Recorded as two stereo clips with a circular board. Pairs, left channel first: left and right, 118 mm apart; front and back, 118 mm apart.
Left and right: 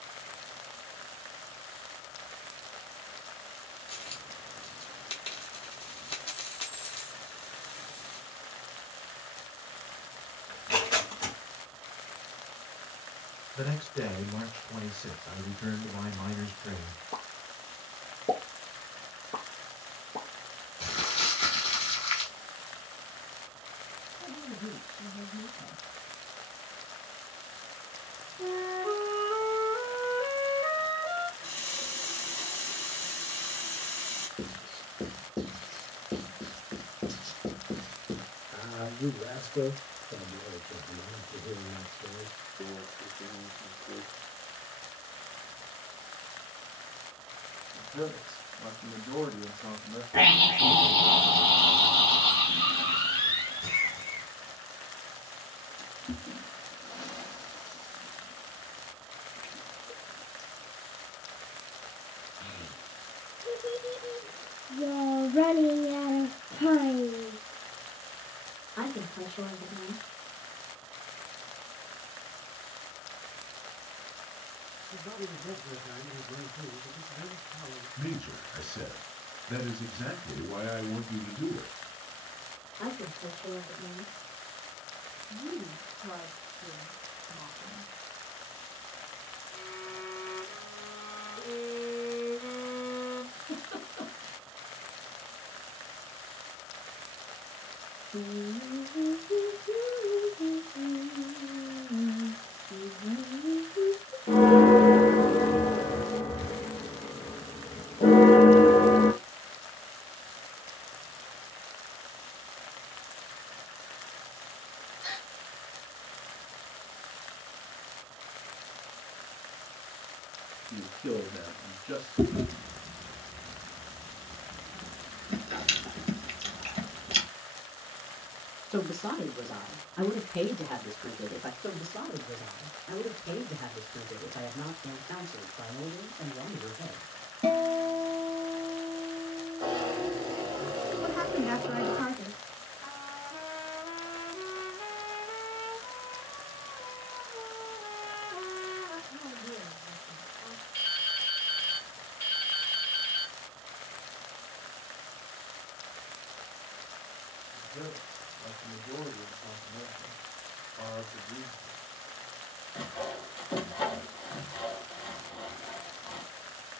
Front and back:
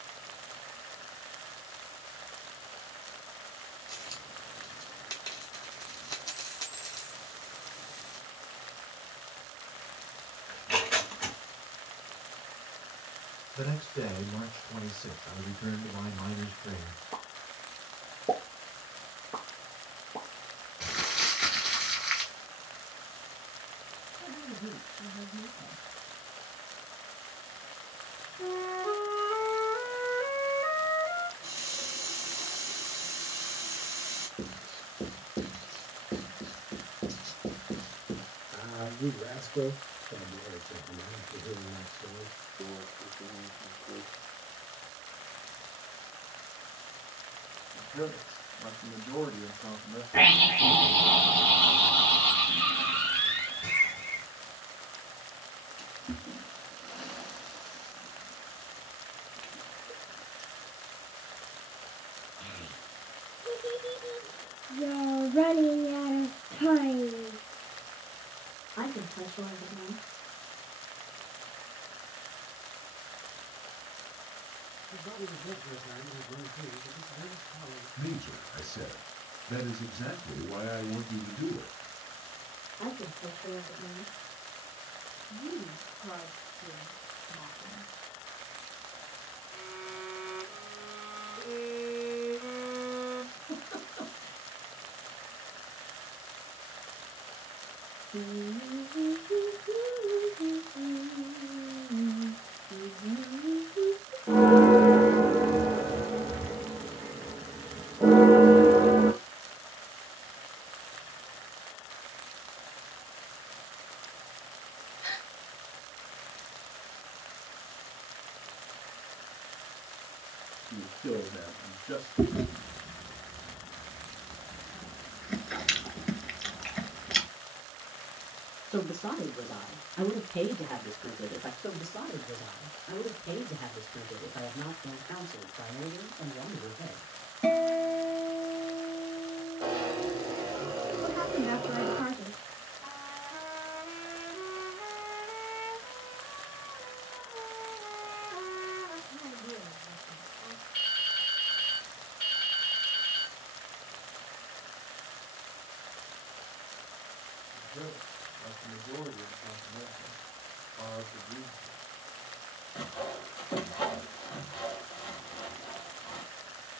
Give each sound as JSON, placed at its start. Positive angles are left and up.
{"t": 3.9, "sound": "a dropped coin", "azimuth_deg": 55, "distance_m": 1.1}
{"t": 10.5, "sound": "tearing paper", "azimuth_deg": 80, "distance_m": 1.6}
{"t": 13.6, "sound": "a man speaking", "azimuth_deg": 20, "distance_m": 1.5}
{"t": 17.1, "sound": "a pop", "azimuth_deg": 105, "distance_m": 0.6}
{"t": 20.8, "sound": "crumpling", "azimuth_deg": 95, "distance_m": 1.0}
{"t": 24.2, "sound": "a woman speaking", "azimuth_deg": 55, "distance_m": 2.0}
{"t": 28.4, "sound": "a flute", "azimuth_deg": -55, "distance_m": 0.8}
{"t": 31.4, "sound": "a running tap", "azimuth_deg": 140, "distance_m": 0.8}
{"t": 34.4, "sound": "writing", "azimuth_deg": -5, "distance_m": 1.2}
{"t": 38.5, "sound": "a man speaking", "azimuth_deg": 150, "distance_m": 1.5}
{"t": 42.6, "sound": "a microwave", "azimuth_deg": 80, "distance_m": 1.5}
{"t": 47.7, "sound": "a man speaking", "azimuth_deg": -25, "distance_m": 1.5}
{"t": 50.1, "sound": "a scream", "azimuth_deg": 65, "distance_m": 2.0}
{"t": 55.8, "sound": "a splash", "azimuth_deg": 85, "distance_m": 1.0}
{"t": 62.4, "sound": "a child speaking", "azimuth_deg": 70, "distance_m": 1.0}
{"t": 68.8, "sound": "a woman speaking", "azimuth_deg": 5, "distance_m": 1.3}
{"t": 74.9, "sound": "a man speaking", "azimuth_deg": -20, "distance_m": 1.5}
{"t": 78.0, "sound": "a man speaking", "azimuth_deg": -15, "distance_m": 1.3}
{"t": 82.8, "sound": "a woman speaking", "azimuth_deg": 15, "distance_m": 1.4}
{"t": 85.3, "sound": "a woman speaking", "azimuth_deg": -85, "distance_m": 1.3}
{"t": 89.5, "sound": "a violin", "azimuth_deg": 115, "distance_m": 0.5}
{"t": 93.3, "sound": "a giggle", "azimuth_deg": 50, "distance_m": 2.0}
{"t": 98.1, "sound": "singing", "azimuth_deg": 145, "distance_m": 0.7}
{"t": 104.3, "sound": "a bell", "azimuth_deg": 110, "distance_m": 0.6}
{"t": 115.0, "sound": "a gasp", "azimuth_deg": 45, "distance_m": 1.9}
{"t": 120.7, "sound": "a man speaking", "azimuth_deg": -25, "distance_m": 1.4}
{"t": 122.2, "sound": "chewing", "azimuth_deg": -85, "distance_m": 0.6}
{"t": 128.7, "sound": "a woman speaking", "azimuth_deg": 0, "distance_m": 1.1}
{"t": 131.6, "sound": "a woman speaking", "azimuth_deg": 45, "distance_m": 1.5}
{"t": 137.4, "sound": "a guitar", "azimuth_deg": -85, "distance_m": 0.6}
{"t": 139.6, "sound": "a zipper", "azimuth_deg": -135, "distance_m": 0.7}
{"t": 141.0, "sound": "a woman speaking", "azimuth_deg": -170, "distance_m": 1.2}
{"t": 142.8, "sound": "a trumpet", "azimuth_deg": -125, "distance_m": 0.9}
{"t": 149.1, "sound": "a woman speaking", "azimuth_deg": 45, "distance_m": 1.6}
{"t": 150.7, "sound": "dripping", "azimuth_deg": 70, "distance_m": 1.9}
{"t": 157.5, "sound": "a man speaking", "azimuth_deg": 120, "distance_m": 1.4}
{"t": 162.8, "sound": "sawing", "azimuth_deg": 45, "distance_m": 1.0}